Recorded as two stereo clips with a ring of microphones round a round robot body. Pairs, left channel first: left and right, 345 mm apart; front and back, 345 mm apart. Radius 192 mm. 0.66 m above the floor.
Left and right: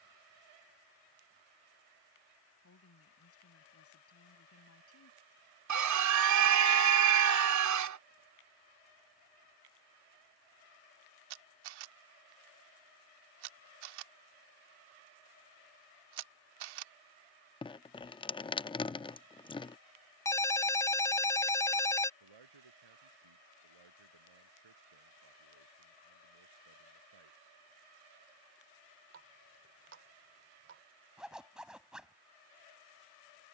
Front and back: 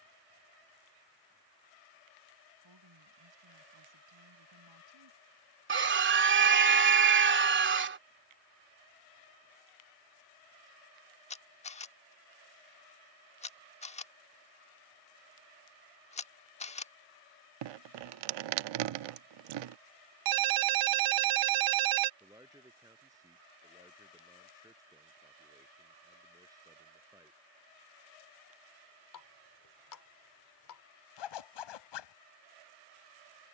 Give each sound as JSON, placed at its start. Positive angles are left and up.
{"t": 2.6, "sound": "a woman speaking", "azimuth_deg": 140}
{"t": 5.7, "sound": "a scream", "azimuth_deg": -125}
{"t": 11.3, "sound": "a camera shutter", "azimuth_deg": -70}
{"t": 17.6, "sound": "dripping", "azimuth_deg": 165}
{"t": 20.2, "sound": "a ringtone", "azimuth_deg": 170}
{"t": 22.2, "sound": "a man speaking", "azimuth_deg": -100}
{"t": 29.1, "sound": "a running tap", "azimuth_deg": -30}
{"t": 31.2, "sound": "a zipper", "azimuth_deg": 0}